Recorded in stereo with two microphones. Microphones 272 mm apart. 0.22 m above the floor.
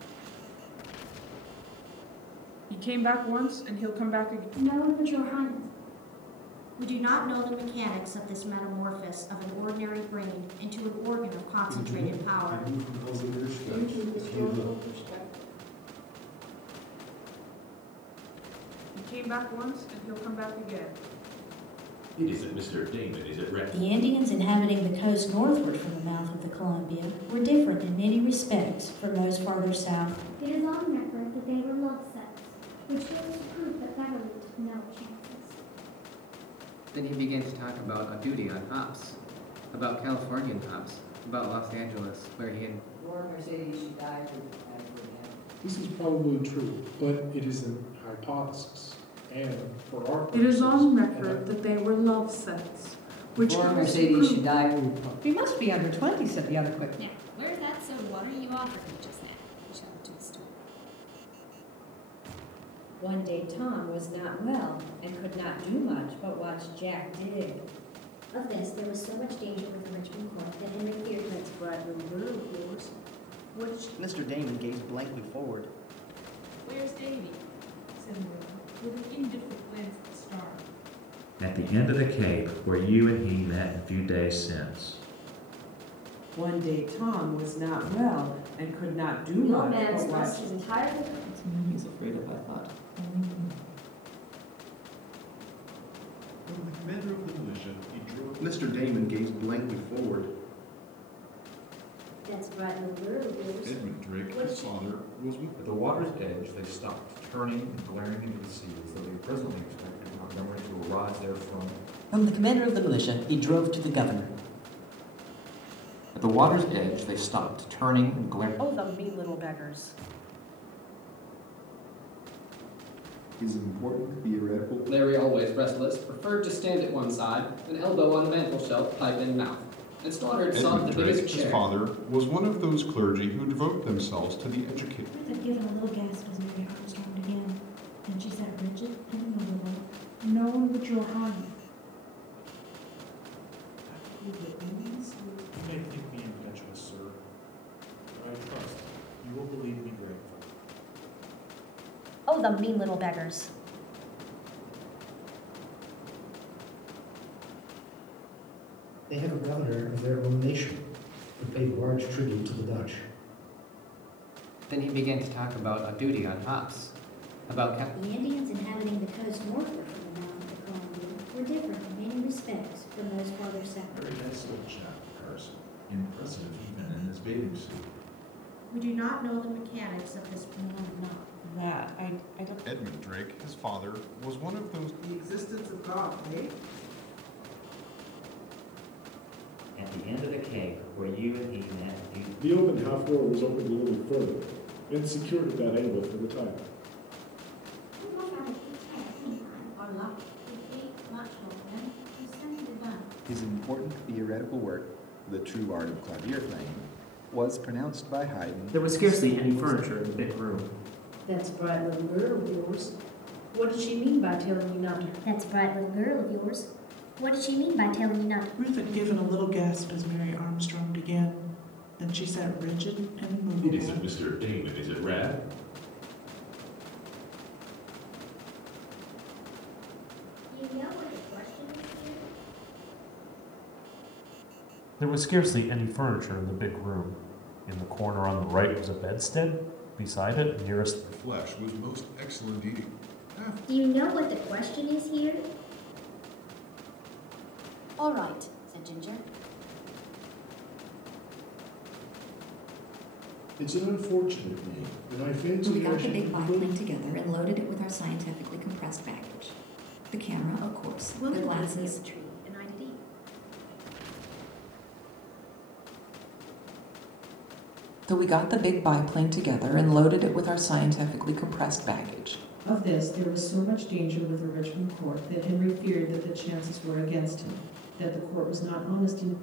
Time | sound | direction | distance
2.7 | a woman speaking | 35° right (ahead or behind) | 1.3 m
4.5 | a woman speaking | 75° right (ahead or behind) | 5.5 m
6.8 | a woman speaking | 40° right (ahead or behind) | 2.0 m
11.7 | a man speaking | 25° left (ahead or behind) | 4.5 m
13.7 | a woman speaking | 80° right | 5.5 m
18.9 | a woman speaking | centre (ahead or behind) | 2.5 m
22.2 | a man speaking | 60° right (ahead or behind) | 5.5 m
23.7 | a woman speaking | 25° left (ahead or behind) | 1.5 m
30.4 | a woman speaking | 65° right (ahead or behind) | 3.5 m
36.9 | a man speaking | 50° right (ahead or behind) | 1.8 m
42.9 | a man speaking | 75° right (ahead or behind) | 5 m
45.6 | a man speaking | 20° left (ahead or behind) | 4 m
50.3 | a woman speaking | 55° right (ahead or behind) | 2 m
53.4 | a man speaking | 20° left (ahead or behind) | 1.4 m
55.2 | a woman speaking | 25° right (ahead or behind) | 1.0 m
57.0 | a woman speaking | 20° right (ahead or behind) | 1.7 m
63.0 | a woman speaking | 15° left (ahead or behind) | 4.5 m
68.3 | a woman speaking | 40° left (ahead or behind) | 3.5 m
71.3 | a woman speaking | 10° left (ahead or behind) | 3 m
74.0 | a man speaking | 25° right (ahead or behind) | 1.0 m
76.6 | a woman speaking | 40° left (ahead or behind) | 2 m
81.4 | a man speaking | 60° left (ahead or behind) | 2.5 m
86.4 | a woman speaking | 10° right (ahead or behind) | 1.5 m
89.4 | a woman speaking | 60° right (ahead or behind) | 6 m
91.3 | a woman speaking | 25° right (ahead or behind) | 2.5 m
96.5 | a man speaking | 55° right (ahead or behind) | 4 m
98.4 | a man speaking | 45° right (ahead or behind) | 2.5 m
102.3 | a woman speaking | 70° right (ahead or behind) | 4.5 m
103.7 | a man speaking | 35° right (ahead or behind) | 2.5 m
105.6 | a man speaking | 70° right (ahead or behind) | 5 m
112.1 | a man speaking | 15° right (ahead or behind) | 1.2 m
116.2 | a man speaking | 15° right (ahead or behind) | 1.5 m
118.6 | a woman speaking | 5° right (ahead or behind) | 1.4 m
123.4 | a man speaking | 10° right (ahead or behind) | 2 m
124.9 | a man speaking | 70° right (ahead or behind) | 4.5 m
130.5 | a man speaking | 20° right (ahead or behind) | 1.2 m
135.1 | a woman speaking | 50° left (ahead or behind) | 3 m
140.2 | a woman speaking | 30° right (ahead or behind) | 1.2 m
143.8 | a woman speaking | 65° right (ahead or behind) | 5 m
145.5 | a man speaking | 25° right (ahead or behind) | 2.5 m
152.3 | a woman speaking | 5° right (ahead or behind) | 1.1 m
159.1 | a man speaking | 65° right (ahead or behind) | 5 m
164.7 | a man speaking | 30° right (ahead or behind) | 1.6 m
167.9 | a woman speaking | 30° left (ahead or behind) | 4 m
173.9 | a man speaking | 65° right (ahead or behind) | 5 m
178.7 | a woman speaking | 55° right (ahead or behind) | 2.5 m
180.6 | a woman speaking | 25° left (ahead or behind) | 1.1 m
182.7 | a man speaking | centre (ahead or behind) | 1.0 m
185.0 | a woman speaking | 55° right (ahead or behind) | 4 m
189.8 | a man speaking | 70° right (ahead or behind) | 5 m
192.4 | a man speaking | 5° right (ahead or behind) | 2.5 m
198.0 | a woman speaking | 70° right (ahead or behind) | 6 m
199.8 | a woman speaking | 70° right (ahead or behind) | 6 m
203.3 | a man speaking | centre (ahead or behind) | 0.9 m
208.7 | a man speaking | 10° right (ahead or behind) | 2 m
211.3 | a woman speaking | 70° right (ahead or behind) | 4.5 m
215.2 | a woman speaking | 35° left (ahead or behind) | 1.6 m
218.6 | a woman speaking | 25° left (ahead or behind) | 1.9 m
223.6 | a man speaking | 65° right (ahead or behind) | 5 m
230.5 | a woman speaking | 75° right (ahead or behind) | 6 m
235.0 | a man speaking | 15° left (ahead or behind) | 1.0 m
241.0 | a man speaking | 35° right (ahead or behind) | 1.4 m
243.7 | a woman speaking | 15° left (ahead or behind) | 2.5 m
248.0 | a woman speaking | 20° right (ahead or behind) | 1.3 m
253.6 | a man speaking | 15° left (ahead or behind) | 4 m
255.6 | a woman speaking | 30° right (ahead or behind) | 1.8 m
261.1 | a woman speaking | 50° right (ahead or behind) | 1.5 m
268.1 | a woman speaking | 20° right (ahead or behind) | 1.0 m
272.6 | a woman speaking | 60° right (ahead or behind) | 4.5 m